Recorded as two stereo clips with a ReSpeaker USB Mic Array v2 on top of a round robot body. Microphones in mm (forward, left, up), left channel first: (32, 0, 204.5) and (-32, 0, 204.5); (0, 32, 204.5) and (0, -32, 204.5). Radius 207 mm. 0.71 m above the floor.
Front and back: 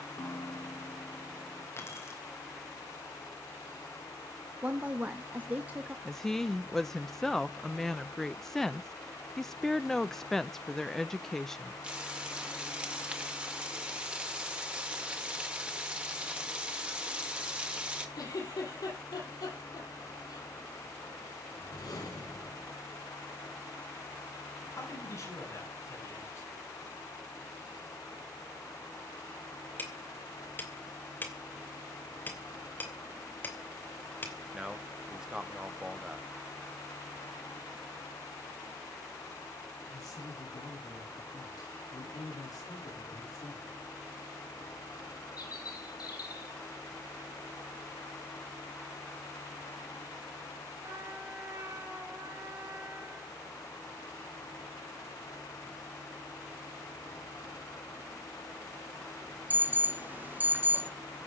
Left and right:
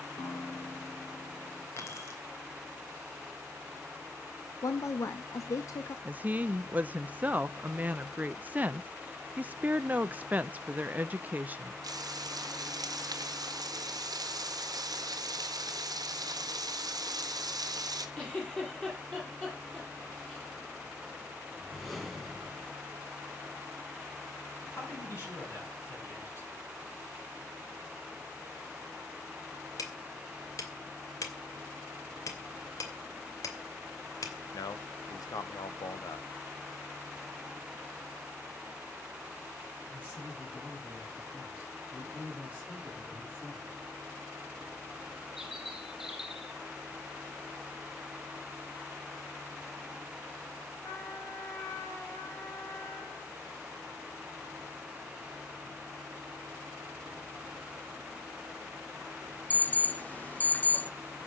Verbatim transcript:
One by one, as they took up... As he was himself a man of great sense, he spared no expense for their education. How can you be sure of that? Teddy asked. No, he's got me all balled up. I saved the young boy at the house when Annabelle stated what he said.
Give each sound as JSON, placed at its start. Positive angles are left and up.
{"t": 0.2, "sound": "a guitar", "azimuth_deg": 45, "distance_m": 3.5}
{"t": 1.8, "sound": "keys jangling", "azimuth_deg": 45, "distance_m": 3.5}
{"t": 4.6, "sound": "a woman speaking", "azimuth_deg": 115, "distance_m": 1.3}
{"t": 6.0, "sound": "a woman speaking", "azimuth_deg": -75, "distance_m": 0.6}
{"t": 11.8, "sound": "frying", "azimuth_deg": -110, "distance_m": 1.0}
{"t": 18.2, "sound": "a giggle", "azimuth_deg": 15, "distance_m": 8.0}
{"t": 21.5, "sound": "a whoosh", "azimuth_deg": 5, "distance_m": 7.5}
{"t": 24.8, "sound": "a man speaking", "azimuth_deg": 40, "distance_m": 8.5}
{"t": 29.8, "sound": "hammering", "azimuth_deg": 60, "distance_m": 2.5}
{"t": 34.5, "sound": "a man speaking", "azimuth_deg": 100, "distance_m": 1.3}
{"t": 39.9, "sound": "a woman speaking", "azimuth_deg": 20, "distance_m": 10.0}
{"t": 45.4, "sound": "a bird", "azimuth_deg": -5, "distance_m": 5.0}
{"t": 50.8, "sound": "a trumpet", "azimuth_deg": 145, "distance_m": 3.0}
{"t": 59.5, "sound": "an alarm", "azimuth_deg": 140, "distance_m": 0.9}